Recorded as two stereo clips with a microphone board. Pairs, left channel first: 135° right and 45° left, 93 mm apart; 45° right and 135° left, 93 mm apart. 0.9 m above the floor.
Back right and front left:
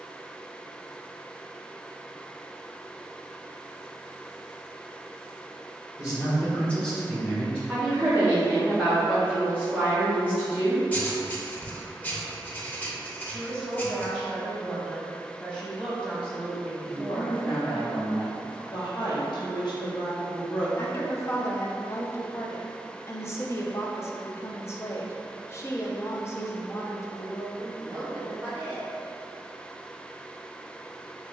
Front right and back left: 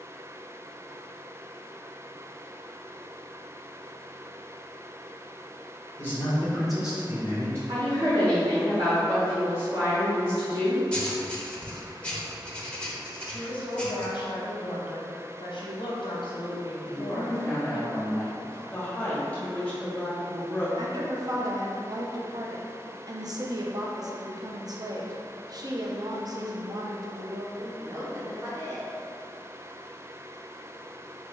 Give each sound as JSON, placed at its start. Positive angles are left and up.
{"t": 6.0, "sound": "a man speaking", "azimuth_deg": -100, "distance_m": 1.2}
{"t": 7.7, "sound": "a woman speaking", "azimuth_deg": 120, "distance_m": 1.4}
{"t": 10.9, "sound": "writing", "azimuth_deg": -100, "distance_m": 0.6}
{"t": 13.3, "sound": "a woman speaking", "azimuth_deg": -50, "distance_m": 0.8}
{"t": 16.9, "sound": "a man speaking", "azimuth_deg": -135, "distance_m": 1.2}
{"t": 18.7, "sound": "a woman speaking", "azimuth_deg": -120, "distance_m": 1.0}
{"t": 20.8, "sound": "a woman speaking", "azimuth_deg": 170, "distance_m": 0.5}
{"t": 27.6, "sound": "a woman speaking", "azimuth_deg": 95, "distance_m": 0.7}